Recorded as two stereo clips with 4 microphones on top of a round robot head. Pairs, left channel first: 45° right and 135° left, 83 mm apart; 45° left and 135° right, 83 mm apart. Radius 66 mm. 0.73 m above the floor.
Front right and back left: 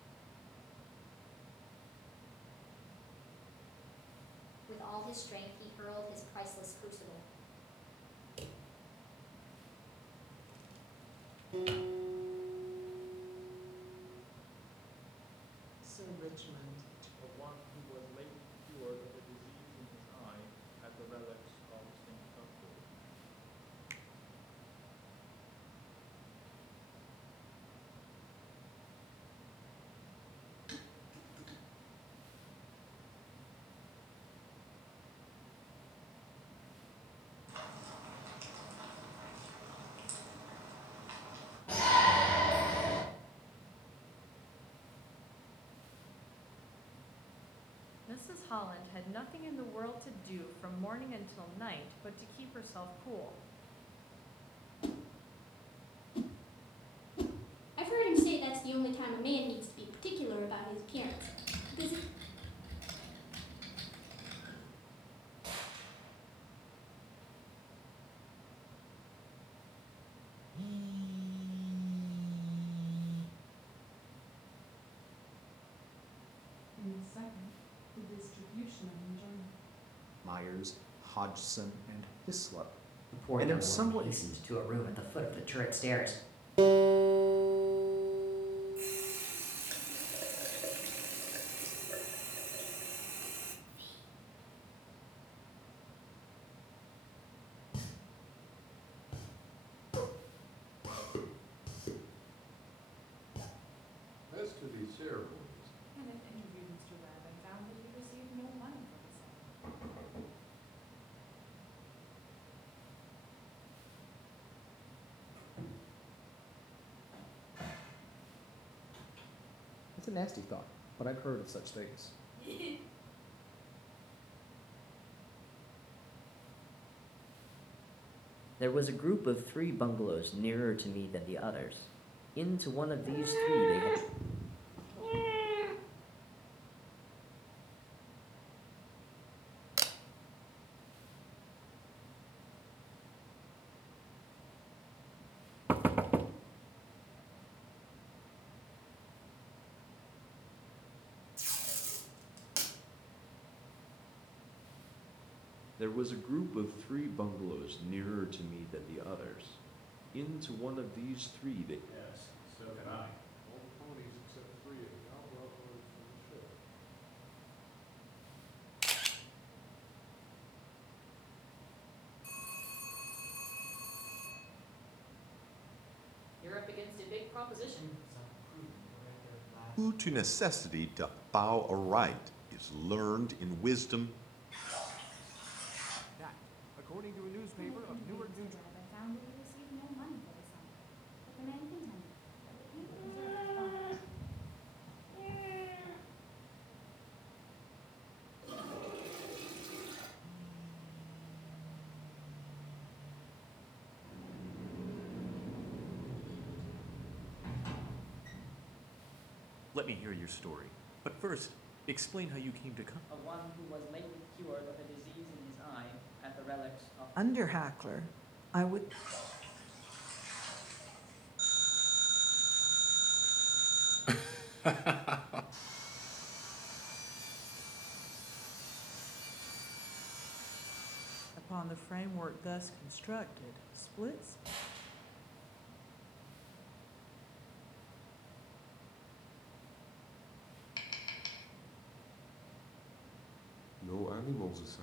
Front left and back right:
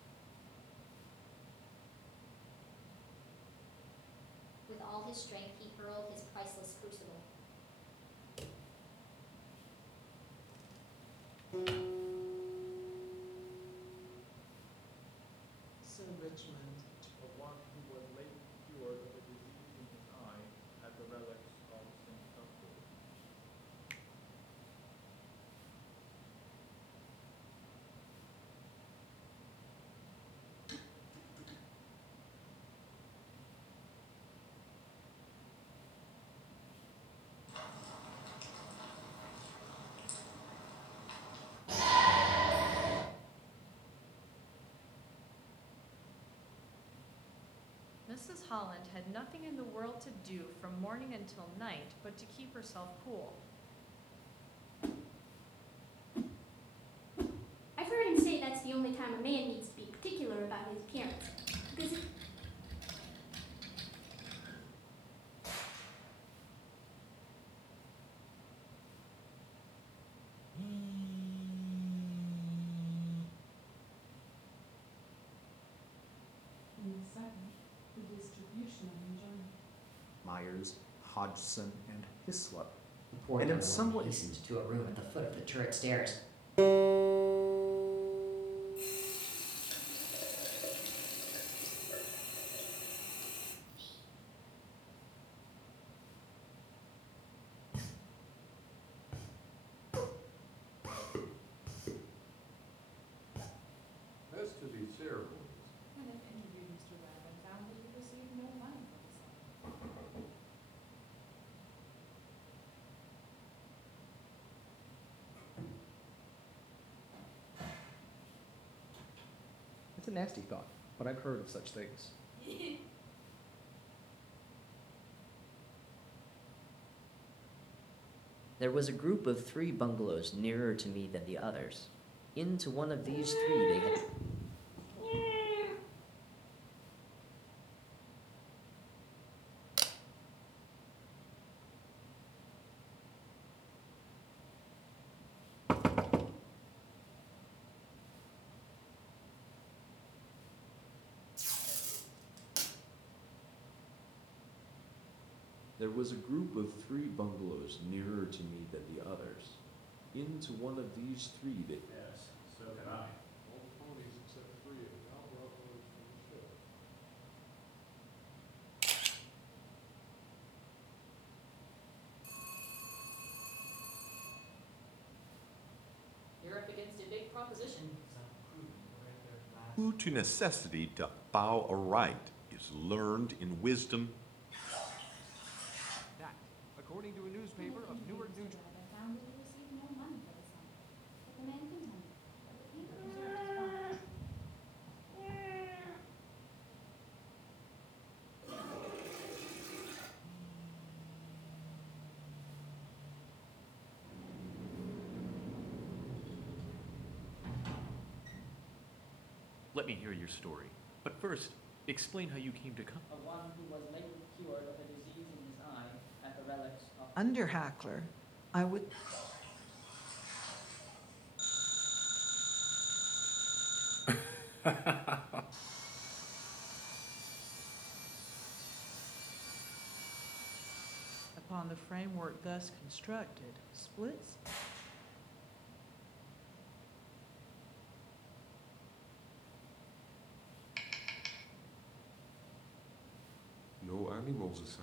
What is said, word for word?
With all his strength, he hurled his priceless crucible. Sir Richmond, the one who was lately cured of a disease in his eye, had the relics of Saint Cuthbert. Missus Holland had nothing in the world to do from morning until night but to keep herself cool. I've heard him say that's the only time a man needs to be particular about his appearance. Because and second, the distribution of enjoyment. Myers, Hodgson, and Hislop. The poor and young somewhat woman hastened to a room at the foot of the turret stairs. As to these ceremonies, and if interviewed Mister Webb and found that he received no money for the same. It's a nasty thought, but I've heard of such things. There was a group of three bungalows nearer to me than the others. Into one of these three they had... There was a group of three bungalows nearer to me than the others. Into one of these three they... Yes, so can I. All the ponies except three have now brought word from the ship. You're up against a big proposition. Who to necessity doth bow aright is learned in wisdom. That, according to a newspaper of Newark, New Jersey. Found that he received no money for the sum, but the man contended that the people deserved his bond. Let me hear your story. But first, explain how you came to come. A one who was lately cured of a disease in his eye had the relics of... Under Hackler, I would... Upon the framework thus constructed, splits... No animals are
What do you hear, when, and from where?
4.7 s a woman speaking: 10° left, 1.9 m
8.4 s a drawer: 135° left, 0.8 m
11.5 s a guitar: 100° left, 1.0 m
15.8 s a woman speaking: 80° left, 1.9 m
17.2 s a man speaking: 60° left, 1.1 m
23.9 s a finger snap: 160° left, 0.7 m
30.7 s dishes clattering: 55° left, 4 m
37.5 s frying: 70° left, 1.9 m
41.7 s a shout: 110° right, 2.5 m
48.1 s a woman speaking: 30° right, 1.1 m
54.8 s a whoosh: 25° right, 0.9 m
57.8 s a woman speaking: 25° right, 1.9 m
61.0 s typing on a keyboard: 165° right, 3 m
65.4 s a gunshot: 95° left, 1.8 m
70.5 s a phone buzzing: 105° left, 0.5 m
76.8 s a woman speaking: 15° left, 1.5 m
80.2 s a man speaking: 95° left, 0.9 m
83.1 s a man speaking: 110° right, 1.8 m
86.6 s a guitar: 165° left, 0.6 m
88.8 s a running tap: 70° left, 1.1 m
93.7 s whispering: 165° right, 1.2 m
97.7 s a pop: 25° right, 1.4 m
104.3 s a man speaking: 175° left, 2.5 m
106.0 s a woman speaking: 160° right, 2.5 m
109.6 s knocking: 10° left, 4 m
115.2 s a squeak: 90° left, 1.7 m
117.1 s a cupboard door: 125° right, 2 m
120.0 s a man speaking: 30° right, 0.5 m
122.4 s a giggle: 160° right, 3 m
128.6 s a man speaking: 30° right, 0.7 m
132.9 s a cat meowing: 55° left, 0.7 m
139.8 s a camera shutter: 170° right, 0.5 m
145.7 s knocking: 150° left, 0.6 m
151.4 s tape being pulled: 170° right, 2 m
155.8 s a man speaking: 150° right, 0.8 m
161.9 s a man speaking: 5° left, 3.5 m
163.4 s a man speaking: 20° left, 1.9 m
168.8 s a camera shutter: 135° right, 0.6 m
172.2 s a phone ringing: 20° left, 4 m
176.4 s a woman speaking: 155° right, 3 m
178.1 s a man speaking: 5° left, 3.5 m
179.8 s a man speaking: 170° left, 0.6 m
184.5 s a splash: 40° left, 4 m
186.1 s a man speaking: 155° left, 0.7 m
187.6 s a woman speaking: 15° left, 1.3 m
192.7 s a cat meowing: 55° right, 0.9 m
198.4 s a toilet flushing: 165° left, 1.9 m
200.2 s a phone buzzing: 65° left, 2.5 m
204.0 s a sliding door: 105° right, 3.5 m
209.7 s a man speaking: 165° left, 0.7 m
213.1 s a man speaking: 35° left, 1.5 m
217.2 s a woman speaking: 120° left, 0.5 m
218.9 s a splash: 40° left, 2 m
221.4 s a phone ringing: 75° left, 2.5 m
224.1 s laughter: 25° left, 0.5 m
225.5 s sawing: 10° left, 4.5 m
231.4 s a woman speaking: 70° right, 0.6 m
234.4 s a gunshot: 105° left, 1.7 m
240.8 s tapping: 40° right, 1.1 m
243.8 s a man speaking: 40° right, 0.8 m